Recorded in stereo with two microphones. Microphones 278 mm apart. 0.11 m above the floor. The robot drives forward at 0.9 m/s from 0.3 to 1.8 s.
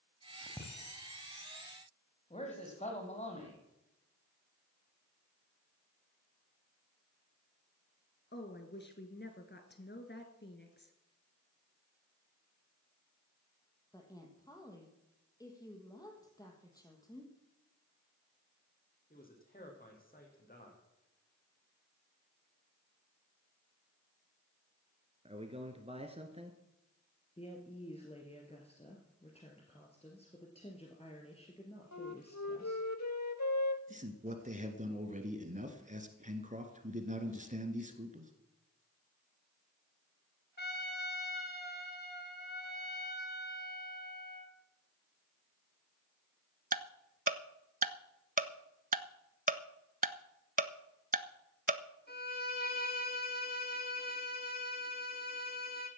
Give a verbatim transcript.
Where's this fellow Maloney? Oh, I wish we'd never got to know that Phoenix. But Aunt Polly, if you loved Doctor Chilton... It was a terrifying sight to die. Are we going to buy something? Be at ease, Lady Augusta, returned Constance with a tinge of irony she could not fully suppress. Isn't what they have done already enough? Asked Pencroft, who did not understand these scruples.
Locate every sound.
0.5 s a bicycle bell: 15° left (ahead or behind), 3.5 m
2.3 s a man speaking: 25° left (ahead or behind), 3.5 m
8.3 s a woman speaking: 40° left (ahead or behind), 1.3 m
13.9 s a woman speaking: 15° left (ahead or behind), 3 m
19.1 s a man speaking: 30° left (ahead or behind), 4 m
25.2 s a man speaking: 20° right (ahead or behind), 1.3 m
27.4 s a woman speaking: 20° left (ahead or behind), 2.0 m
31.9 s a flute: 75° left (ahead or behind), 0.8 m
33.9 s a man speaking: 25° right (ahead or behind), 1.5 m
40.6 s a trumpet: 35° left (ahead or behind), 1.8 m
46.7 s ticking: 30° right (ahead or behind), 0.5 m
52.1 s a violin: 35° left (ahead or behind), 1.6 m